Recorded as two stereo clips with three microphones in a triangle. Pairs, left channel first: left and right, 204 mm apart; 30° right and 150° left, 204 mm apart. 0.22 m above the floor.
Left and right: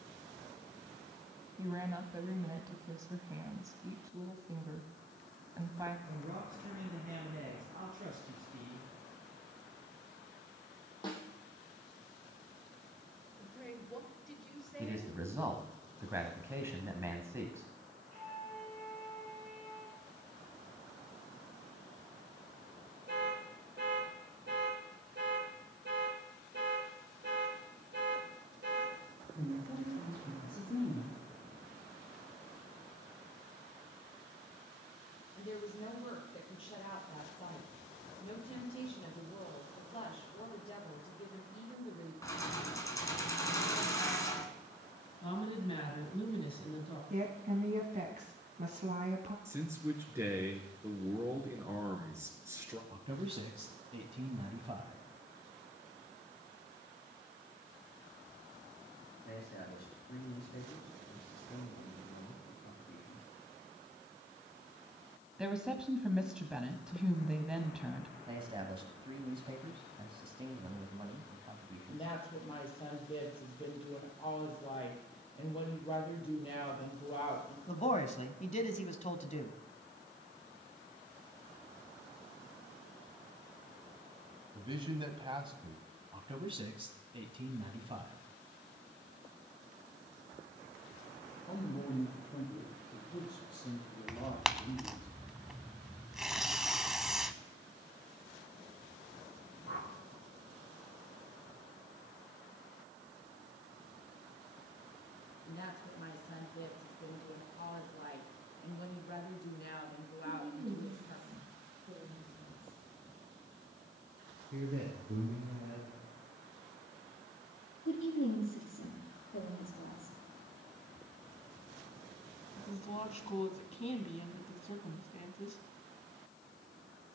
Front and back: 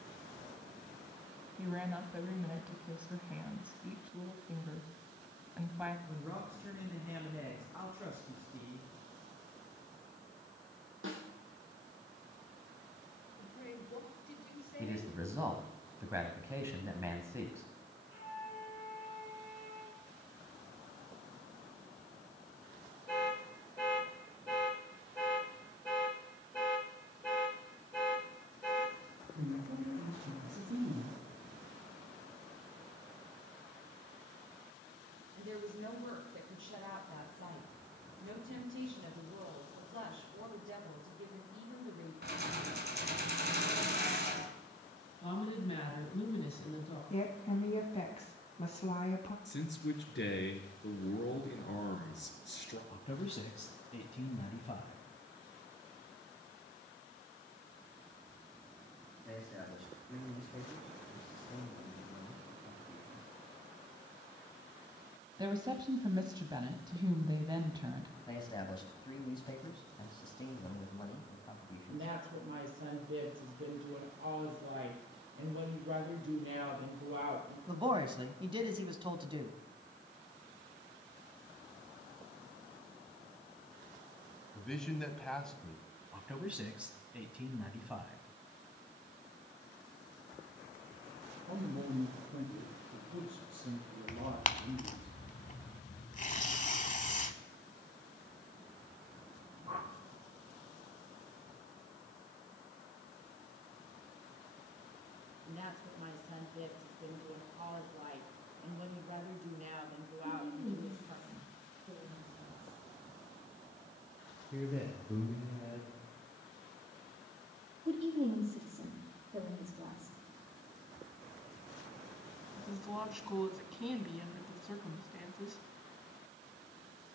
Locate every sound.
1.6 s a woman speaking: 135° right, 1.2 m
6.1 s a man speaking: 135° right, 4 m
11.0 s a snare drum: 155° left, 3.5 m
13.4 s a woman speaking: straight ahead, 3.5 m
14.8 s a man speaking: 150° right, 1.4 m
18.1 s a flute: 130° right, 5 m
23.1 s an alarm: 115° right, 4 m
29.4 s a woman speaking: 165° left, 4.5 m
35.4 s a woman speaking: 150° left, 6 m
42.2 s keys jangling: 160° left, 1.8 m
45.2 s a woman speaking: 30° left, 3.5 m
47.1 s a woman speaking: 70° right, 1.4 m
49.5 s a man speaking: 15° right, 3 m
52.9 s a man speaking: 55° right, 1.2 m
59.2 s a man speaking: 65° left, 3.5 m
65.4 s a woman speaking: 170° right, 1.2 m
68.3 s a man speaking: 65° right, 1.5 m
71.9 s a woman speaking: 155° left, 5 m
77.7 s a man speaking: 105° left, 1.2 m
84.5 s a man speaking: 115° right, 1.4 m
86.1 s a man speaking: 130° right, 1.3 m
91.5 s a man speaking: 155° left, 5.5 m
94.1 s tearing paper: 5° right, 0.8 m
99.7 s a whoosh: 95° left, 4 m
105.5 s a woman speaking: 105° left, 2.5 m
110.2 s a woman speaking: 150° right, 9 m
114.5 s a man speaking: 125° right, 3 m
117.8 s a woman speaking: 90° left, 5 m
122.6 s a woman speaking: 65° left, 1.6 m